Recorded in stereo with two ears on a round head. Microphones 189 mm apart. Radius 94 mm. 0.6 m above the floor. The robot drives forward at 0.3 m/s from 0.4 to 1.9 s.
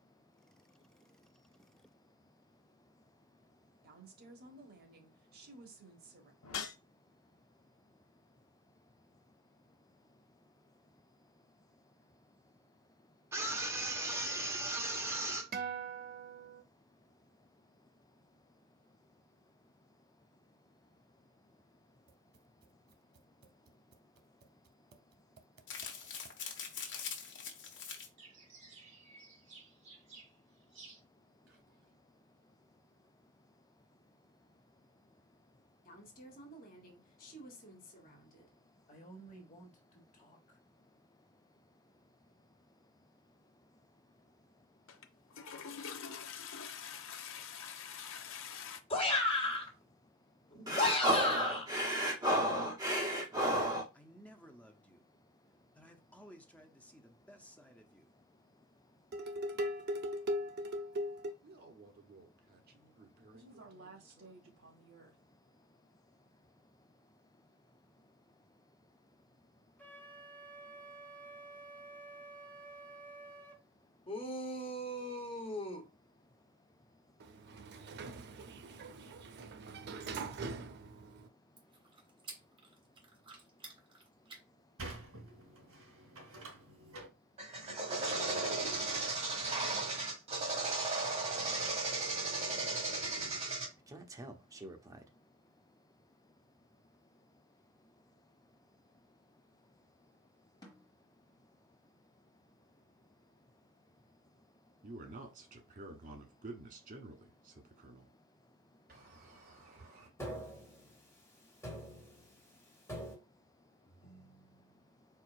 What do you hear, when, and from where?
3.8 s a woman speaking: 50° right (ahead or behind), 1.4 m
6.4 s a whoosh: 70° left (ahead or behind), 0.8 m
13.3 s a scream: 10° right (ahead or behind), 1.2 m
15.5 s a guitar: 45° right (ahead or behind), 0.7 m
22.1 s tapping: 45° right (ahead or behind), 0.7 m
25.7 s crumpling: 60° left (ahead or behind), 1.1 m
28.2 s a bird: 35° right (ahead or behind), 1.5 m
31.5 s whispering: 70° right (ahead or behind), 2 m
35.9 s a woman speaking: 40° left (ahead or behind), 1.6 m
38.9 s a man speaking: 35° left (ahead or behind), 1.4 m
44.9 s a toilet flushing: 65° left (ahead or behind), 0.6 m
48.9 s a shout: 30° left (ahead or behind), 1.9 m
50.7 s breathing: 20° right (ahead or behind), 1.8 m
53.9 s a man speaking: 5° left (ahead or behind), 0.7 m
59.1 s dishes clattering: 50° right (ahead or behind), 0.8 m
61.4 s a man speaking: 45° right (ahead or behind), 1.1 m
63.3 s a woman speaking: 65° right (ahead or behind), 2.5 m
69.8 s a flute: 5° left (ahead or behind), 0.8 m
74.1 s a shout: 25° left (ahead or behind), 1.1 m
77.2 s a sliding door: 55° right (ahead or behind), 0.6 m
81.6 s chewing: 25° right (ahead or behind), 1.5 m
84.8 s a sliding door: 75° right (ahead or behind), 2.5 m
87.4 s a drill: 30° right (ahead or behind), 1.8 m
93.8 s a man speaking: 15° right (ahead or behind), 0.6 m
100.6 s a snare drum: 20° left (ahead or behind), 1.3 m
104.8 s a man speaking: 45° right (ahead or behind), 1.2 m
108.9 s a bird: 45° right (ahead or behind), 3 m
110.2 s tapping: 15° left (ahead or behind), 1.7 m
113.9 s a ringtone: 35° left (ahead or behind), 0.8 m